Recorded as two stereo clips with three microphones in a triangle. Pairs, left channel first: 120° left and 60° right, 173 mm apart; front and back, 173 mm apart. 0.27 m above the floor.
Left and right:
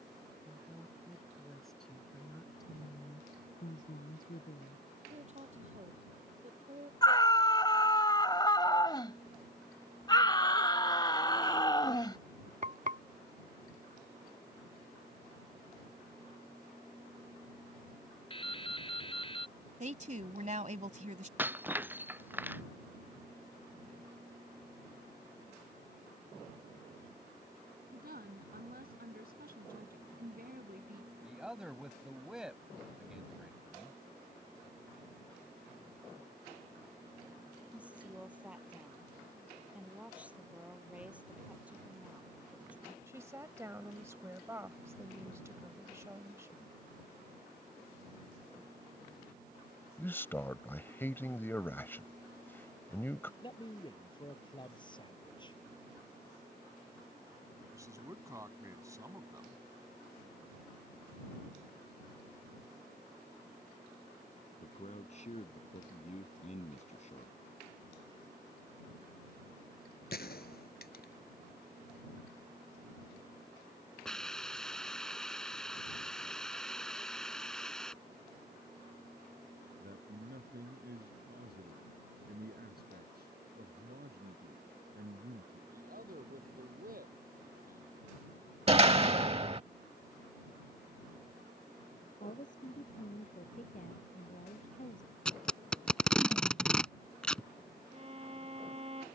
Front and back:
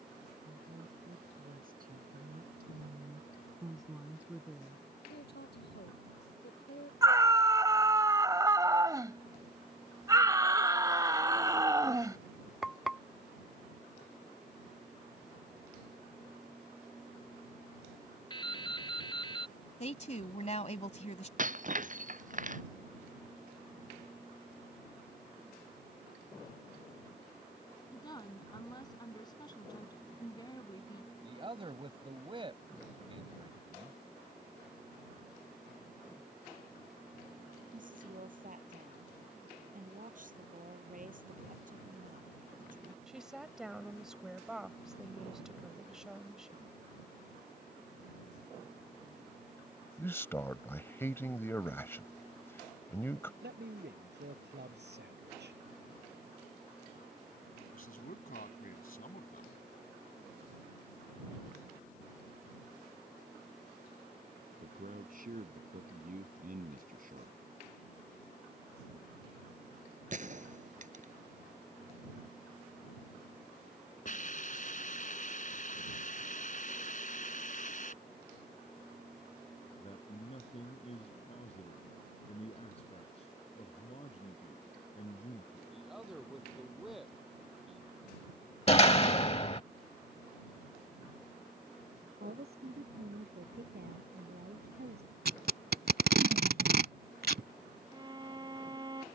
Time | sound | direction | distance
0.5 | a woman speaking | 140° right | ?
5.1 | a woman speaking | 10° right | ?
7.0 | a scream | 140° left | ?
12.6 | frying | 90° right | ?
18.3 | dripping | 60° left | ?
19.8 | a woman speaking | 35° right | ?
21.4 | breaking glass | 140° right | ?
27.9 | a woman speaking | 65° right | ?
31.2 | a man speaking | 145° right | ?
37.7 | a woman speaking | 140° right | ?
43.1 | a woman speaking | 100° right | ?
50.0 | a man speaking | 60° left | ?
53.4 | a man speaking | straight behind | ?
57.7 | a man speaking | 10° left | ?
64.6 | a man speaking | 160° left | ?
70.1 | a gunshot | 140° left | ?
74.0 | a hiss | 35° left | ?
79.8 | a man speaking | 50° right | ?
85.7 | a man speaking | 90° right | ?
88.7 | a door slam | 30° right | ?
92.2 | a woman speaking | 160° left | ?
95.2 | tape being pulled | 155° right | ?
97.9 | a violin | 115° right | ?